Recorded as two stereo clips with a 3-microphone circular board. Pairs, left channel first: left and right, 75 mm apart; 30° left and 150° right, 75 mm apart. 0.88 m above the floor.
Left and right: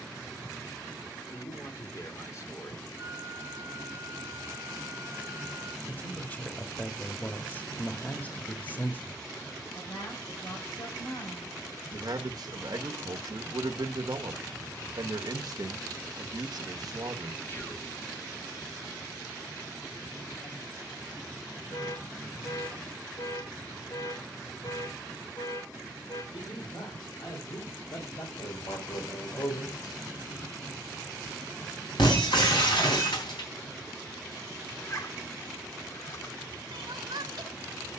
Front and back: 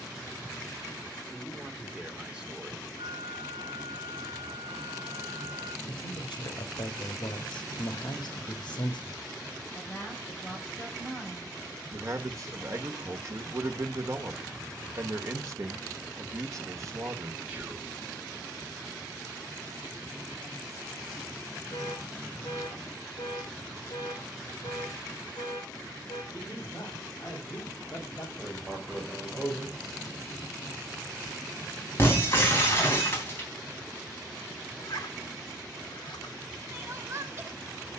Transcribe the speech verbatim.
Do you want to hear my story? Literature of Beverly Hills, from the high school center. A vast lobstruck mind. The habits of agriculture would have been developed, and their instincts of mutual slaughter. It is not, I agree. That's definitely Parker Van Rosen.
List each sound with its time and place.
1.3 s a man speaking: 135° left, 2.5 m
3.0 s a flute: 150° right, 0.7 m
5.9 s a man speaking: 25° left, 1.4 m
9.8 s a woman speaking: 100° left, 4 m
11.9 s a man speaking: 110° right, 1.1 m
17.5 s whispering: 145° left, 1.7 m
21.7 s an alarm: 55° left, 3.5 m
26.3 s a man speaking: 85° left, 3.5 m
28.4 s writing: 120° left, 3.5 m
32.0 s breaking glass: 90° left, 3.5 m
34.8 s a zipper: 45° left, 2.0 m
36.7 s crying: 95° right, 1.2 m